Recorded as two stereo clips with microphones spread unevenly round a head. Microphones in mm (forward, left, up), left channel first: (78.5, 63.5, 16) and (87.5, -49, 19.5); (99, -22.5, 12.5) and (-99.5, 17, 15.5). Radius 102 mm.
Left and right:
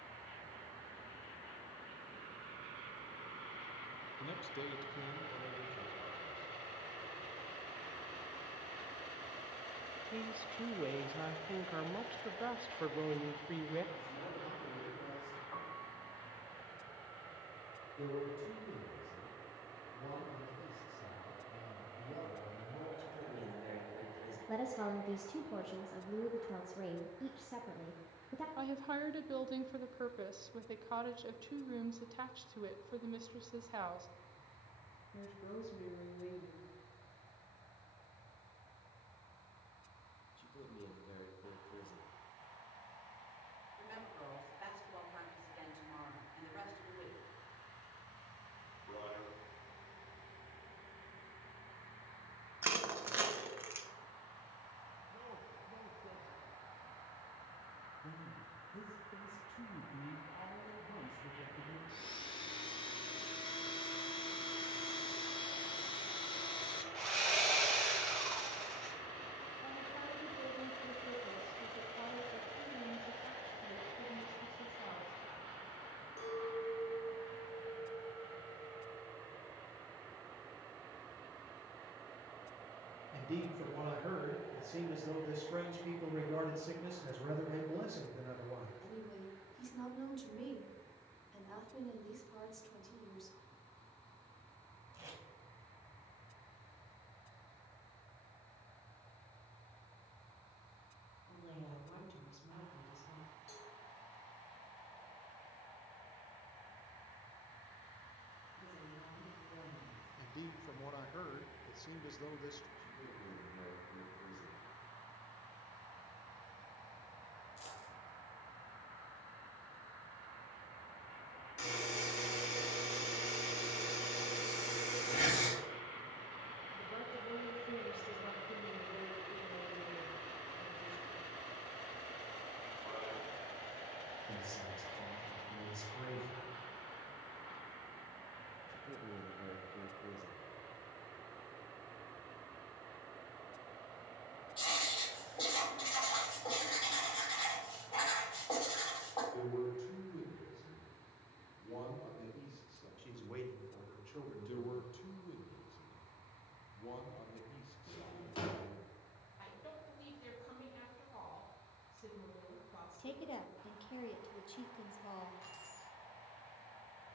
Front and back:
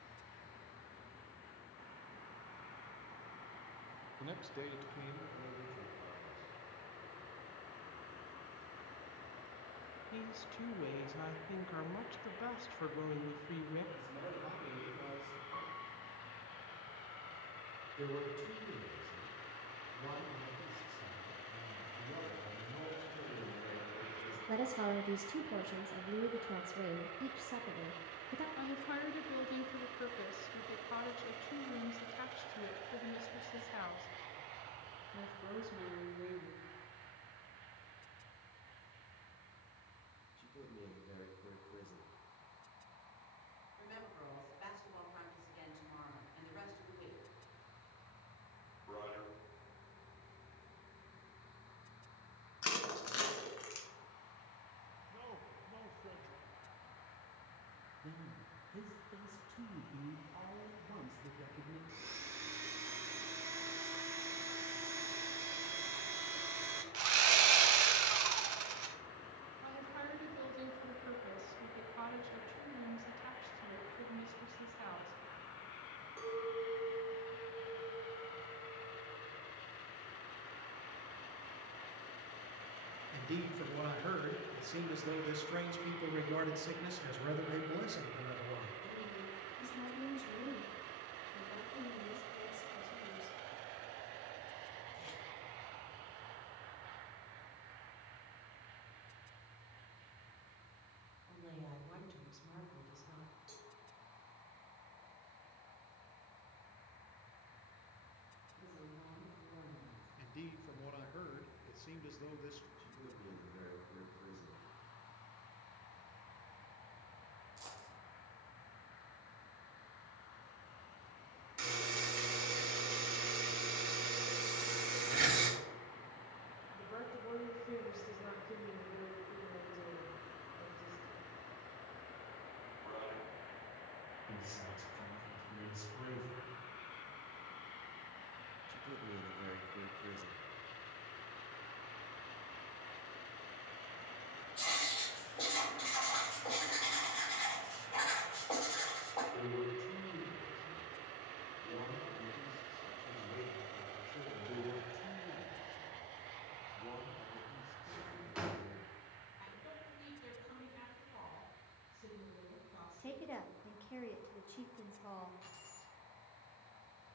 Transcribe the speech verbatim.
The next day at Queen Elementary Office. These two ways, I think, are much the best for going free with. It's more likely because there were two windows in it, one on the east side and the other on the north. Let us honor these two portions of Louis the twelfth's reign, each separately. Without I have hired a building for the purpose, with a cottage of two rooms attached to it for the mistress's house. With Rosemary waiting. She put me in a very poor prison. Remember, girls, basketball practice again tomorrow, and the rest of the week. Roger. No, no, don't. Then his face too being all at once with recognition. I have hired a building for the purpose, with a cottage of two rooms attached to it for the mistress's house. Indeed, from what I heard, it seemed as though this strange people regarded sickness as rather a blessing than otherwise. Anyway, he's not known to me, and nothing in these parts continues. Only I wonder if Margaret is not... It is a land of wonder. Indeed, from what I heard, it seemed as though this... She put me in a very poor prison. The bark of one who fears does not give me the word even a little of dismay. Roger. This sounds fraught with greatest bravery. She put me in a very poor prison. There were two windows in it, one on the east side. She's waiting for her children. There were two windows in it, one on the east side. I don't believe they're coming after all, said Marilla crossly. Take it up and carry it to the chieftain's hall.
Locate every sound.
4.2 s a man speaking: 115° left, 0.5 m; by 6.5 s 15° left, 2.5 m
10.1 s a woman speaking: 5° right, 0.5 m
13.9 s a man speaking: 110° left, 2.5 m
15.5 s a piano: 25° left, 3.5 m
18.0 s a man speaking: 150° left, 3 m
23.0 s a man speaking: 60° right, 1.9 m
24.5 s a woman speaking: straight behind, 0.5 m
28.6 s a woman speaking: 35° right, 0.7 m
35.1 s a woman speaking: 120° left, 1.3 m
40.4 s a man speaking: 55° left, 1.1 m
43.8 s a woman speaking: 10° right, 3 m
48.9 s a man speaking: 65° left, 2.5 m
52.6 s crushing: 15° right, 1.3 m
55.1 s a man speaking: 135° right, 0.9 m
58.0 s a man speaking: 120° left, 0.7 m
61.9 s a blender: 95° left, 0.7 m
66.9 s sawing: straight behind, 0.9 m
69.6 s a woman speaking: 160° left, 1.4 m
76.2 s a clink: 90° left, 1.1 m
83.1 s a man speaking: 160° right, 1.2 m
88.8 s a woman speaking: 10° left, 3 m
94.9 s tape being pulled: 20° right, 3 m
101.3 s a woman speaking: 80° left, 3 m
103.5 s a cowbell: 80° left, 2.5 m
108.6 s a woman speaking: 90° left, 2.5 m
110.2 s a man speaking: 40° left, 0.6 m
112.8 s a man speaking: 50° left, 4 m
117.6 s a dropped coin: 100° left, 1.6 m
121.6 s a buzzer: 120° left, 2.5 m
126.8 s a woman speaking: 60° left, 1.8 m
132.8 s a man speaking: 10° right, 4 m
134.3 s a man speaking: 15° left, 3 m
138.7 s a man speaking: 150° right, 0.6 m
144.6 s writing: 55° left, 3.5 m
149.3 s a man speaking: 45° left, 3 m
153.0 s a man speaking: 10° left, 2.5 m
154.5 s a man speaking: 65° left, 1.2 m
157.9 s a drawer: 85° left, 1.0 m
159.4 s a woman speaking: 30° left, 2 m
163.0 s a woman speaking: 65° left, 0.8 m
165.4 s keys jangling: 35° left, 4 m